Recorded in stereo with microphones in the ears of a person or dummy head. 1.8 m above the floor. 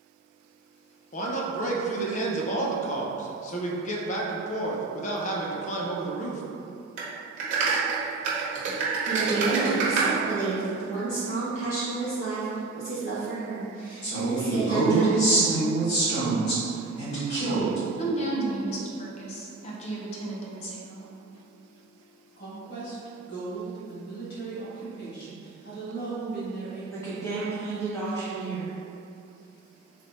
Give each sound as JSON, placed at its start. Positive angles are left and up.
{"t": 1.1, "sound": "a man speaking", "side_deg": 45, "distance_m": 0.5}
{"t": 7.0, "sound": "typing on a keyboard", "side_deg": -45, "distance_m": 1.0}
{"t": 9.1, "sound": "a woman speaking", "side_deg": 50, "distance_m": 1.9}
{"t": 14.0, "sound": "a woman speaking", "side_deg": 75, "distance_m": 1.8}
{"t": 18.0, "sound": "a woman speaking", "side_deg": 40, "distance_m": 0.6}
{"t": 22.4, "sound": "a woman speaking", "side_deg": 60, "distance_m": 1.1}
{"t": 26.9, "sound": "a woman speaking", "side_deg": 15, "distance_m": 1.1}